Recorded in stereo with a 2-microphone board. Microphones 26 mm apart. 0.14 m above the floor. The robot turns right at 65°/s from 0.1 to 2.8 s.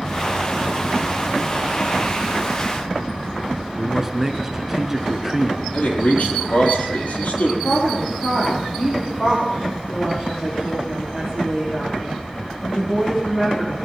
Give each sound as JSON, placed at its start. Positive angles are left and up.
{"t": 3.8, "sound": "a man speaking", "side_deg": -15, "distance_m": 1.6}
{"t": 5.7, "sound": "a man speaking", "side_deg": 70, "distance_m": 4.5}
{"t": 7.7, "sound": "a woman speaking", "side_deg": 35, "distance_m": 5.0}